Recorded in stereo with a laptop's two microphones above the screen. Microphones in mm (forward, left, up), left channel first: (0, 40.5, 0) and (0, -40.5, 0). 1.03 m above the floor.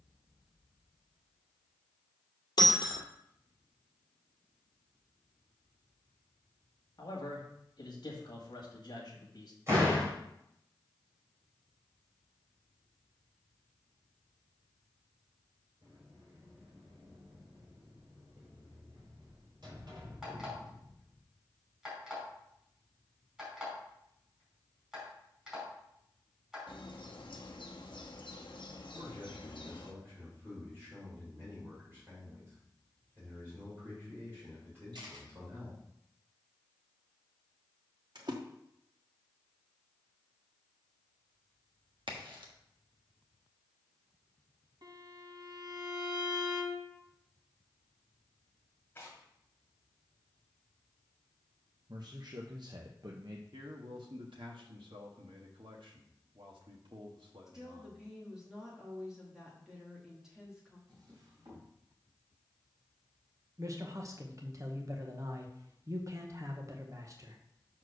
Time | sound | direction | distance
2.6 | breaking glass | 60° left (ahead or behind) | 1.8 m
7.0 | a man speaking | 60° left (ahead or behind) | 1.8 m
9.7 | a door slam | 35° right (ahead or behind) | 4 m
15.8 | a sliding door | 65° right (ahead or behind) | 3.5 m
20.2 | an alarm clock | 10° right (ahead or behind) | 4 m
26.7 | a bird | 90° left | 1.1 m
28.9 | a man speaking | 30° right (ahead or behind) | 4 m
34.9 | a camera shutter | 70° right (ahead or behind) | 3.5 m
38.1 | a splash | 65° right (ahead or behind) | 1.3 m
42.1 | a crack | 75° right (ahead or behind) | 1.4 m
44.8 | a violin | 60° right (ahead or behind) | 2.0 m
49.0 | tearing paper | 25° left (ahead or behind) | 1.6 m
51.9 | a man speaking | 60° right (ahead or behind) | 0.8 m
53.5 | a man speaking | 85° right | 1.3 m
57.5 | a woman speaking | 10° right (ahead or behind) | 1.3 m
60.9 | a drawer | 50° right (ahead or behind) | 4 m
63.6 | a man speaking | 40° right (ahead or behind) | 0.9 m